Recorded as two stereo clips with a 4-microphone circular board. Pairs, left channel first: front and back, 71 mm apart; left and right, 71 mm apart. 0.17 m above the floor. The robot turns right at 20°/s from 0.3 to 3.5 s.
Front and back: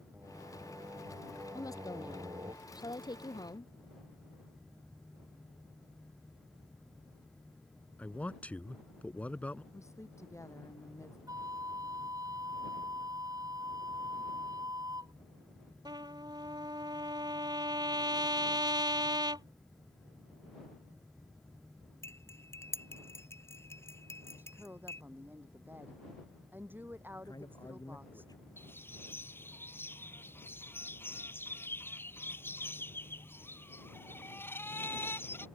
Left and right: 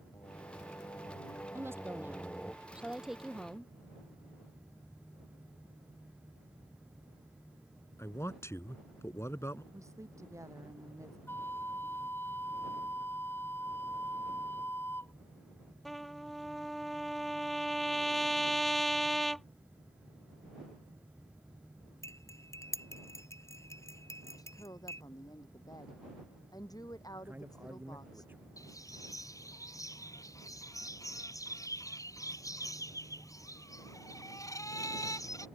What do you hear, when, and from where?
0.1 s singing: 125° left; by 2.5 s 170° left
1.5 s a woman speaking: 35° right; by 3.7 s 5° left
8.0 s a man speaking: 65° left
9.7 s a woman speaking: 45° right
11.3 s a flute: 150° left
15.8 s a trumpet: straight behind
22.0 s cutlery clinking: 50° left
24.4 s a woman speaking: 120° left
27.2 s a man speaking: 25° right
28.6 s a bird: 55° left